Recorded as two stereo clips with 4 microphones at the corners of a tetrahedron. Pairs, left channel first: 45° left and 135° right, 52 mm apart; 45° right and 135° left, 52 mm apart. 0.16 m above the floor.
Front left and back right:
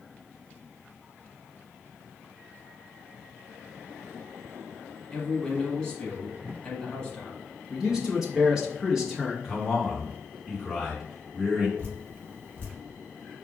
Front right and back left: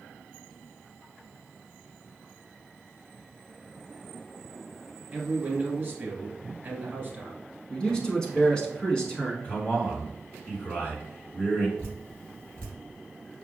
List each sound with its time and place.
5.1 s a man speaking: 115° left, 1.1 m
7.7 s a man speaking: 80° right, 1.1 m
9.4 s a man speaking: 50° right, 1.9 m
11.8 s dripping: 105° right, 2.0 m